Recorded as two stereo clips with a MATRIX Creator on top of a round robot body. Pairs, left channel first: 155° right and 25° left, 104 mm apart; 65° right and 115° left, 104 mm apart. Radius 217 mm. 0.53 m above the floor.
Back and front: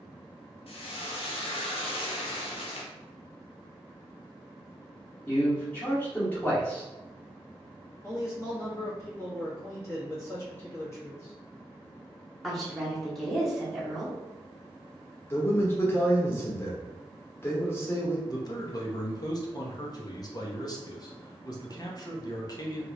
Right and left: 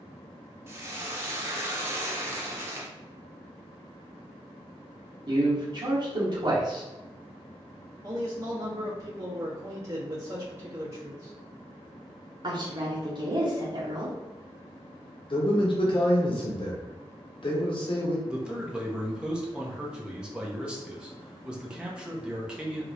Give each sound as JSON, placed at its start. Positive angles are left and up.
{"t": 0.7, "sound": "frying", "azimuth_deg": 180, "distance_m": 0.5}
{"t": 5.3, "sound": "a man speaking", "azimuth_deg": 135, "distance_m": 1.6}
{"t": 8.0, "sound": "a man speaking", "azimuth_deg": 155, "distance_m": 1.6}
{"t": 12.4, "sound": "a woman speaking", "azimuth_deg": 110, "distance_m": 1.1}
{"t": 15.3, "sound": "a man speaking", "azimuth_deg": -95, "distance_m": 1.3}
{"t": 18.3, "sound": "a man speaking", "azimuth_deg": -170, "distance_m": 1.1}